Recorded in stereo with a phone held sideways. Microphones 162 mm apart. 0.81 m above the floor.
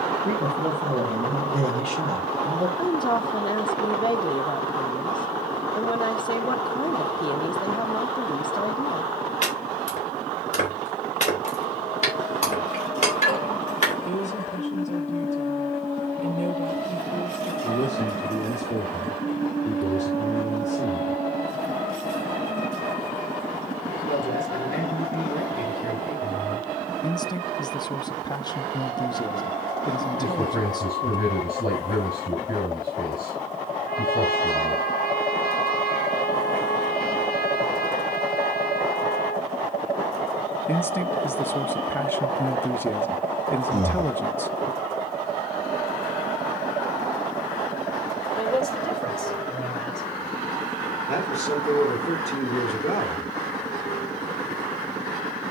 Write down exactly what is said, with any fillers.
People feel for him and they are shy. Friends often ask me vaguely about peonies, and when I say what kind of peonies, they have not the least idea. These impressions are due to him, and no doubt he feels that he listens to the ends for him, who goes home unseen. Instinct is the source of passion and enthusiasm. It is Mister Francis permitted a slight grimace to appear on his face. He flushed for a moment. Instinct is the source of passion and enthusiasm. It is intelligence. And what's the difference? That was something over thirteen years ago.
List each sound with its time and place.
0.2 s a man speaking: 40° right (ahead or behind), 2 m
2.8 s a woman speaking: 30° left (ahead or behind), 0.7 m
9.4 s chopping: 45° left (ahead or behind), 3.5 m
14.0 s a woman speaking: 45° left (ahead or behind), 1.6 m
17.6 s a man speaking: 45° left (ahead or behind), 1.4 m
23.9 s a man speaking: 55° left (ahead or behind), 7 m
27.0 s a man speaking: 25° left (ahead or behind), 0.6 m
30.2 s a man speaking: 65° left (ahead or behind), 3.5 m
33.9 s a trumpet: 70° left (ahead or behind), 3 m
40.7 s a man speaking: 15° left (ahead or behind), 0.6 m
43.7 s breathing: 45° right (ahead or behind), 2.5 m
48.4 s a man speaking: 5° left (ahead or behind), 3 m
51.1 s a man speaking: 45° left (ahead or behind), 2.5 m